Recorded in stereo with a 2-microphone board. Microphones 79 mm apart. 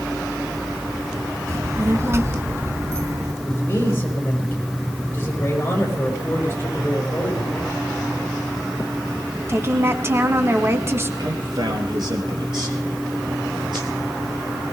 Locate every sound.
1.5 s a child speaking: 35° right (ahead or behind), 1.0 m
3.4 s a man speaking: 30° left (ahead or behind), 6 m
9.5 s a woman speaking: 35° right (ahead or behind), 1.2 m
11.2 s a man speaking: 70° right (ahead or behind), 3 m